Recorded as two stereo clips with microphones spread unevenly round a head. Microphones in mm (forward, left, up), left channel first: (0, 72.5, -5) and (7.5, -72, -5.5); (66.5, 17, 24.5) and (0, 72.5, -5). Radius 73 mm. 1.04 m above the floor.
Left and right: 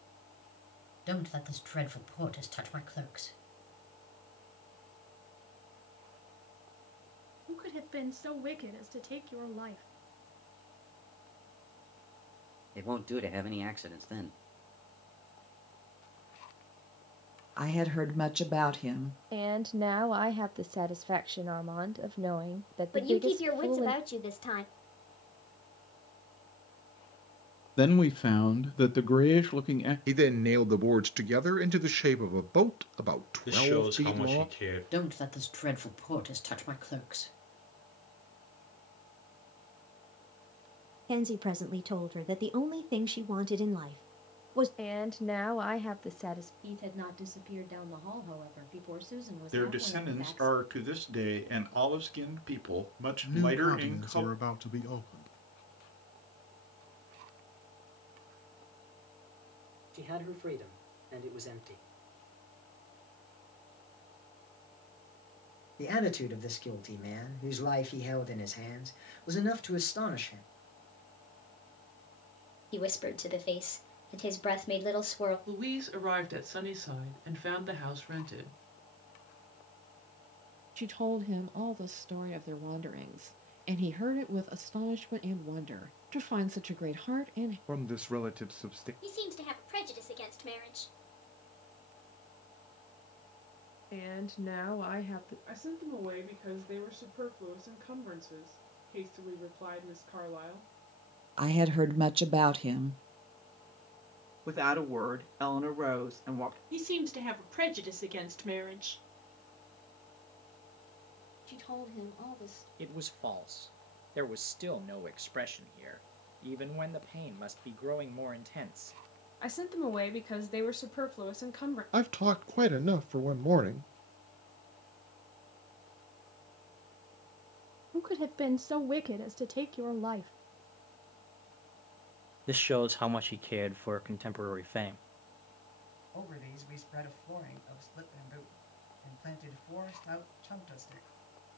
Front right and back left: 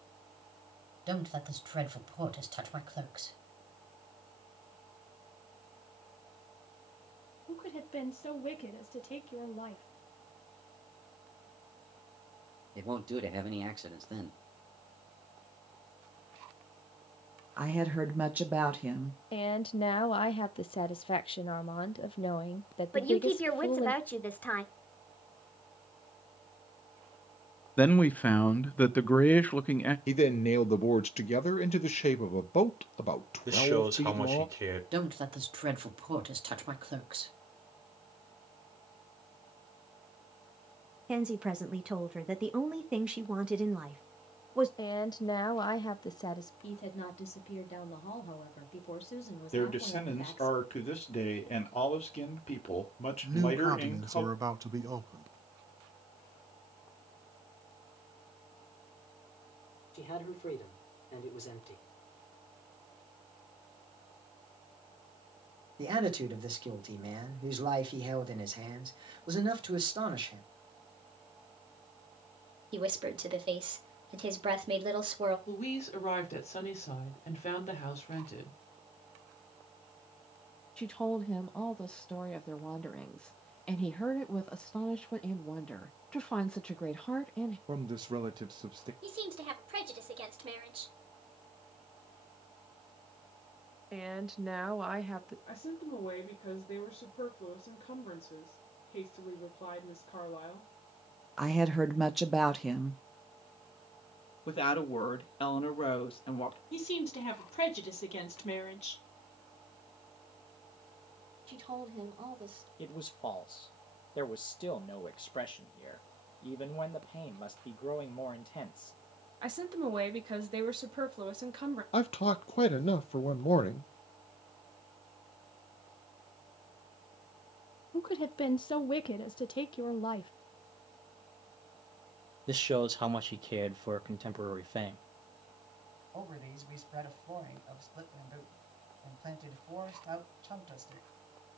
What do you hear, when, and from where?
1.1 s a woman speaking: 110° left, 4 m
7.5 s a woman speaking: 90° right, 1.5 m
12.8 s a man speaking: 165° right, 1.2 m
17.6 s a woman speaking: 170° right, 0.9 m
19.3 s a woman speaking: 40° right, 0.6 m
22.9 s a woman speaking: 35° left, 1.4 m
27.8 s a man speaking: 45° left, 0.6 m
30.1 s a man speaking: 80° right, 0.6 m
33.5 s a man speaking: 95° left, 2.5 m
34.9 s a woman speaking: 140° left, 2.0 m
41.1 s a woman speaking: 145° right, 0.9 m
44.8 s a woman speaking: 5° left, 0.8 m
46.6 s a woman speaking: 45° right, 1.8 m
49.5 s a man speaking: 90° right, 1.8 m
53.2 s a man speaking: 100° left, 1.1 m
59.9 s a man speaking: 60° right, 3.5 m
65.8 s a man speaking: 120° left, 3 m
72.7 s a woman speaking: 150° left, 2.5 m
75.5 s a woman speaking: 80° right, 2.5 m
80.8 s a woman speaking: 130° right, 0.9 m
87.7 s a man speaking: 170° right, 0.7 m
89.0 s a woman speaking: 145° left, 3.5 m
93.9 s a woman speaking: 65° left, 1.2 m
95.5 s a woman speaking: 45° right, 1.7 m
101.4 s a woman speaking: 140° right, 0.5 m
104.5 s a woman speaking: 20° right, 1.7 m
106.7 s a woman speaking: 55° right, 3 m
111.5 s a woman speaking: 125° left, 2.5 m
112.8 s a man speaking: 100° right, 1.0 m
119.4 s a woman speaking: 155° left, 1.8 m
121.9 s a man speaking: 65° right, 0.6 m
127.9 s a woman speaking: 45° right, 0.5 m
132.5 s a man speaking: 165° right, 0.6 m
136.1 s a man speaking: 110° left, 4 m